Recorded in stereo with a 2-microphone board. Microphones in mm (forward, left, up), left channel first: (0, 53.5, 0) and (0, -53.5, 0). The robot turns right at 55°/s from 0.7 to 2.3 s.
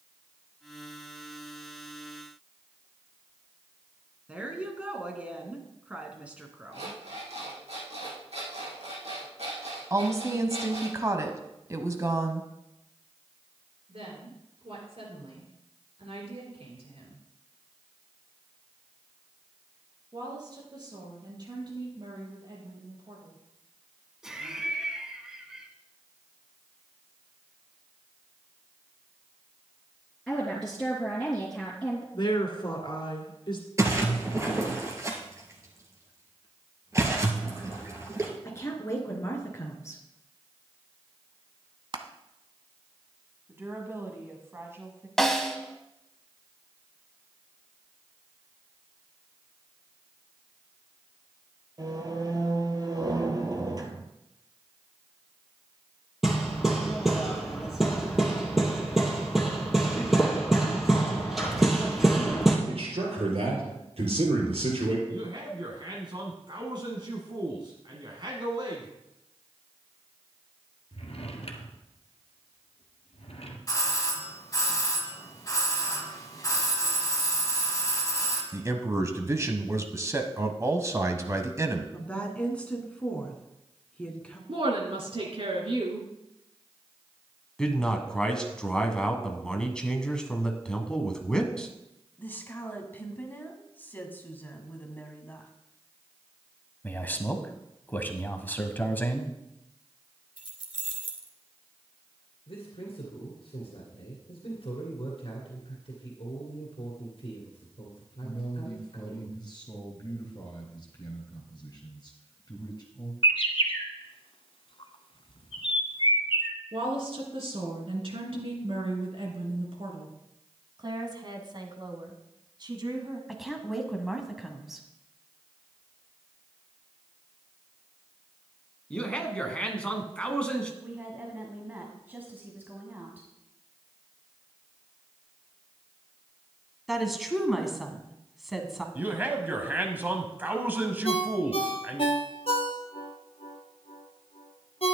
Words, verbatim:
"There you go again," cried Mister Crow. Almost the instant he caught it, it was gone. Then, quite suddenly, an idea came to him. Wallace took the sword and turned to meet Murray with Edmund in the portal. I would not disturb her on any account, and... There, thought I, is... I can't wait when Martha comes. The durability of fragile pictures. That, considering the situation... You had your hands on thousands, you fools, and you had no leg. The Emperor's division was beset on all sides by the enemy. From that instant forth, he had come... Moreland must take care of you. Did not Christ drive out the money changers from the temple with whips? The Scarlet Pimpernel, said Suzanne with a merry laugh. May I smoke? Questioned the officer of Tarzan. This principle, since that day, has been thoroughly worked out in practically all the important fields of both the plant and animal. Karim has so beautified his piano compositions, to which all... Wallace took the sword and turned to meet Murray with Edwin in the portal. Clara's head sank lower. She drew her... I can't wake when Martha comes. You have your hands on thousands... We had evidently met just as he was going out. That is true, my son, said Sa... You have your hands on thousands, you fools, and...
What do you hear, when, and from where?
4.3 s a woman speaking: 10° right (ahead or behind), 2 m
6.7 s an alarm clock: 85° right, 5.5 m
9.9 s a woman speaking: 30° right (ahead or behind), 1.2 m
13.9 s a woman speaking: 65° right (ahead or behind), 4.5 m
20.1 s a woman speaking: 40° right (ahead or behind), 5.5 m
24.2 s laughter: 5° right (ahead or behind), 1.6 m
30.3 s a woman speaking: 5° left (ahead or behind), 2.5 m
32.1 s a woman speaking: 45° left (ahead or behind), 2 m
33.8 s a splash: 30° right (ahead or behind), 2.5 m
38.5 s a woman speaking: 30° left (ahead or behind), 2.5 m
41.9 s crushing: 50° right (ahead or behind), 1.0 m
43.5 s a woman speaking: 25° right (ahead or behind), 1.7 m
45.2 s a snare drum: 5° left (ahead or behind), 1.1 m
51.8 s a squeak: 40° right (ahead or behind), 1.1 m
56.2 s hammering: centre (ahead or behind), 2.5 m
62.7 s a man speaking: 70° right (ahead or behind), 4 m
65.1 s a man speaking: 45° right (ahead or behind), 1.5 m
70.9 s a drawer: 70° left (ahead or behind), 1.8 m
73.7 s a doorbell: 35° left (ahead or behind), 1.6 m
78.5 s a man speaking: 30° right (ahead or behind), 1.1 m
81.9 s a woman speaking: 10° left (ahead or behind), 2.5 m
84.5 s a woman speaking: 60° right (ahead or behind), 2.5 m
87.6 s a man speaking: 10° left (ahead or behind), 1.6 m
92.2 s a woman speaking: 20° left (ahead or behind), 1.8 m
96.8 s a man speaking: 20° left (ahead or behind), 1.1 m
100.4 s keys jangling: 45° left (ahead or behind), 2 m
102.5 s a man speaking: 55° left (ahead or behind), 2.5 m
108.2 s a man speaking: 35° left (ahead or behind), 2.5 m
113.2 s a bird: 55° left (ahead or behind), 1.1 m
116.7 s a woman speaking: 60° right (ahead or behind), 3.5 m
120.8 s a woman speaking: 45° right (ahead or behind), 1.6 m
123.3 s a woman speaking: centre (ahead or behind), 1.4 m
128.9 s a man speaking: 10° left (ahead or behind), 1.8 m
130.8 s a woman speaking: 20° right (ahead or behind), 1.6 m
136.9 s a woman speaking: centre (ahead or behind), 1.5 m
138.9 s a man speaking: 20° right (ahead or behind), 1.2 m
141.1 s a ringtone: 60° left (ahead or behind), 2.5 m